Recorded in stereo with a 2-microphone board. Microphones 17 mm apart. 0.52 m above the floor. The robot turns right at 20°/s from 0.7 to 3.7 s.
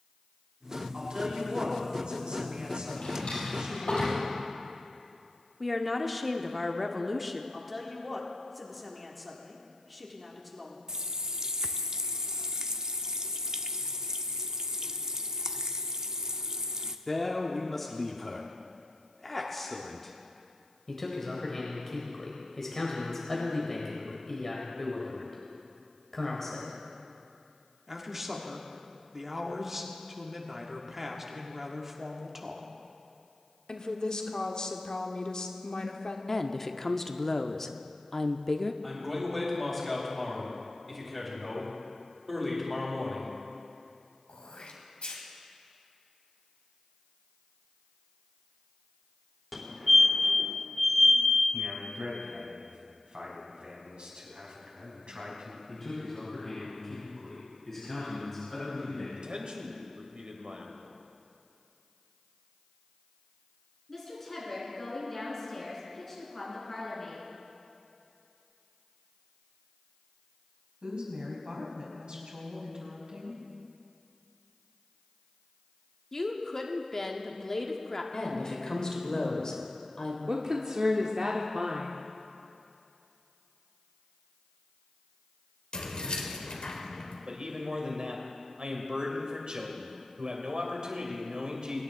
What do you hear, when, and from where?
0.9 s a woman speaking: 140° right, 4 m; by 4.0 s 85° right, 4 m
3.0 s a drawer: 70° left (ahead or behind), 6 m; by 4.2 s 85° left, 6 m
5.6 s a woman speaking: centre (ahead or behind), 0.9 m
7.5 s a woman speaking: 5° right (ahead or behind), 1.4 m
10.9 s a running tap: 35° right (ahead or behind), 0.5 m
17.1 s a man speaking: 10° left (ahead or behind), 0.9 m
20.9 s a man speaking: 20° left (ahead or behind), 1.9 m
27.9 s a man speaking: 15° right (ahead or behind), 1.4 m
33.7 s a woman speaking: 45° left (ahead or behind), 1.1 m
36.3 s a woman speaking: 20° left (ahead or behind), 0.6 m
38.8 s a man speaking: 5° right (ahead or behind), 2.5 m
44.3 s throat clearing: 80° left, 1.9 m
49.5 s a fire alarm: 5° right (ahead or behind), 3 m
51.5 s a man speaking: 75° right (ahead or behind), 4 m
55.7 s a man speaking: 15° left (ahead or behind), 5.5 m
59.2 s a man speaking: 65° right (ahead or behind), 2.5 m
63.9 s a woman speaking: 15° left (ahead or behind), 5 m
70.8 s a woman speaking: 70° right (ahead or behind), 4 m
76.1 s a woman speaking: 20° left (ahead or behind), 1.1 m
78.1 s a woman speaking: 40° left (ahead or behind), 2.5 m
80.3 s a woman speaking: 35° right (ahead or behind), 0.9 m
85.7 s keys jangling: 65° left (ahead or behind), 1.5 m
87.3 s a man speaking: 55° right (ahead or behind), 2 m